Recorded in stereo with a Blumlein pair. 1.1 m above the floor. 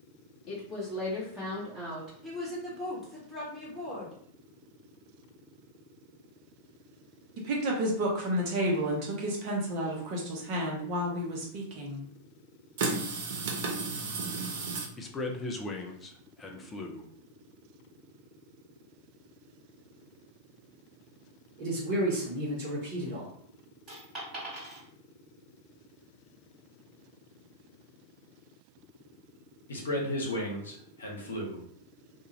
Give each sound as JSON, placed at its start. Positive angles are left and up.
{"t": 0.5, "sound": "a woman speaking", "azimuth_deg": 35, "distance_m": 1.0}
{"t": 2.2, "sound": "a woman speaking", "azimuth_deg": -5, "distance_m": 1.4}
{"t": 7.4, "sound": "a woman speaking", "azimuth_deg": -40, "distance_m": 1.0}
{"t": 12.8, "sound": "a running tap", "azimuth_deg": -55, "distance_m": 0.6}
{"t": 15.0, "sound": "a man speaking", "azimuth_deg": 20, "distance_m": 0.6}
{"t": 21.6, "sound": "a man speaking", "azimuth_deg": -40, "distance_m": 1.3}
{"t": 23.9, "sound": "a dropped coin", "azimuth_deg": -30, "distance_m": 1.6}
{"t": 29.7, "sound": "a man speaking", "azimuth_deg": 70, "distance_m": 0.9}